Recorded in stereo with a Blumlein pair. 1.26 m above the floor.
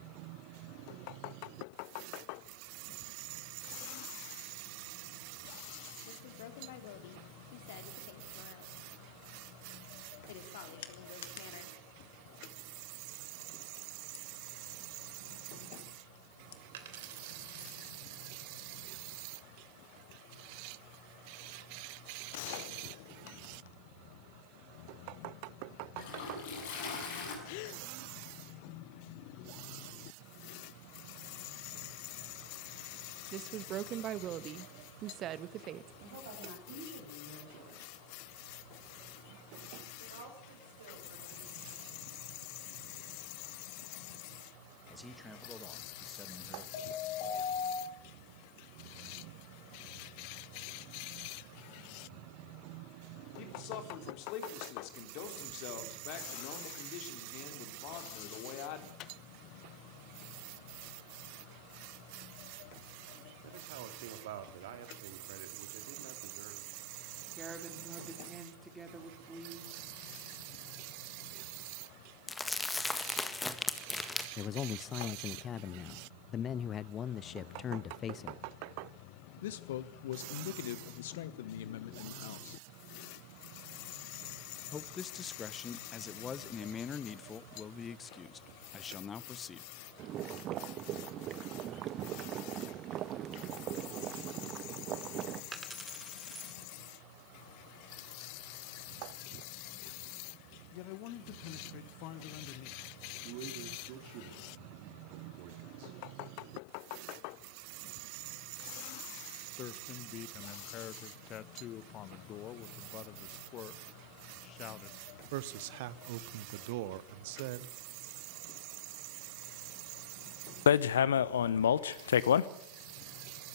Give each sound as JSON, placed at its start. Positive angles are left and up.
{"t": 6.0, "sound": "a woman speaking", "azimuth_deg": 55, "distance_m": 3.0}
{"t": 10.8, "sound": "crushing", "azimuth_deg": 50, "distance_m": 1.8}
{"t": 16.7, "sound": "a dropped coin", "azimuth_deg": -60, "distance_m": 3.0}
{"t": 22.3, "sound": "a gunshot", "azimuth_deg": 50, "distance_m": 0.6}
{"t": 26.0, "sound": "a toilet flushing", "azimuth_deg": 50, "distance_m": 6.5}
{"t": 27.4, "sound": "a gasp", "azimuth_deg": 45, "distance_m": 0.6}
{"t": 33.3, "sound": "a woman speaking", "azimuth_deg": -30, "distance_m": 1.1}
{"t": 36.0, "sound": "a woman speaking", "azimuth_deg": -55, "distance_m": 8.5}
{"t": 40.0, "sound": "a woman speaking", "azimuth_deg": -60, "distance_m": 7.0}
{"t": 44.9, "sound": "a man speaking", "azimuth_deg": 5, "distance_m": 2.0}
{"t": 46.7, "sound": "a siren", "azimuth_deg": 45, "distance_m": 9.5}
{"t": 53.4, "sound": "a man speaking", "azimuth_deg": 45, "distance_m": 3.5}
{"t": 59.0, "sound": "a microwave", "azimuth_deg": 35, "distance_m": 0.7}
{"t": 63.4, "sound": "a man speaking", "azimuth_deg": -55, "distance_m": 2.5}
{"t": 67.4, "sound": "a woman speaking", "azimuth_deg": -15, "distance_m": 4.0}
{"t": 72.3, "sound": "crumpling", "azimuth_deg": 10, "distance_m": 1.7}
{"t": 74.4, "sound": "a man speaking", "azimuth_deg": 25, "distance_m": 0.6}
{"t": 79.4, "sound": "a man speaking", "azimuth_deg": 55, "distance_m": 1.3}
{"t": 84.7, "sound": "a man speaking", "azimuth_deg": 20, "distance_m": 0.7}
{"t": 90.0, "sound": "boiling", "azimuth_deg": -35, "distance_m": 1.0}
{"t": 95.5, "sound": "a dropped coin", "azimuth_deg": -10, "distance_m": 1.9}
{"t": 100.7, "sound": "a man speaking", "azimuth_deg": 45, "distance_m": 1.5}
{"t": 103.2, "sound": "a man speaking", "azimuth_deg": -45, "distance_m": 2.5}
{"t": 109.6, "sound": "a man speaking", "azimuth_deg": 35, "distance_m": 0.8}
{"t": 115.3, "sound": "a man speaking", "azimuth_deg": -50, "distance_m": 1.2}
{"t": 120.7, "sound": "hammering", "azimuth_deg": 65, "distance_m": 0.8}